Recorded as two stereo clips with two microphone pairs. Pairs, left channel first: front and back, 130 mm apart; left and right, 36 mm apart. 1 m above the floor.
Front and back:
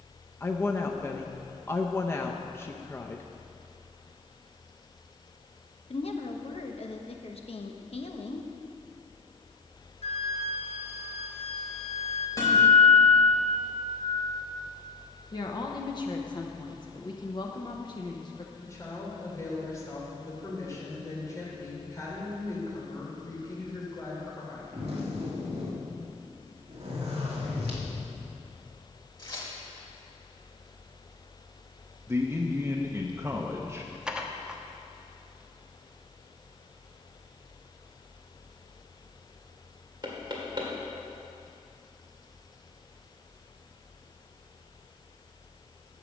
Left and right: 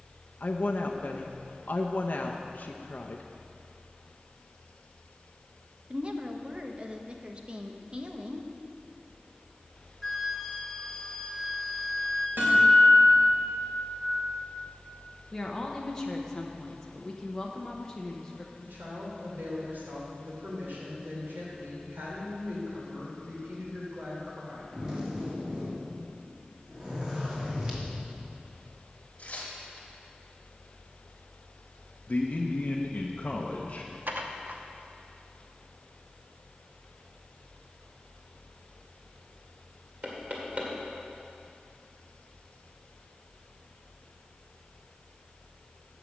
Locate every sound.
0.4 s a woman speaking: 70° left, 0.7 m
5.9 s a woman speaking: 30° right, 0.9 m
10.0 s a flute: straight ahead, 0.8 m
12.4 s a guitar: 60° right, 4 m
15.3 s a woman speaking: 30° left, 0.8 m
18.6 s a woman speaking: 65° right, 3 m
24.7 s a zipper: 150° right, 2.5 m
29.2 s tearing paper: 50° left, 2 m
32.1 s a man speaking: 120° left, 0.7 m
34.1 s dishes clattering: 100° right, 0.8 m
40.0 s knocking: 130° right, 1.9 m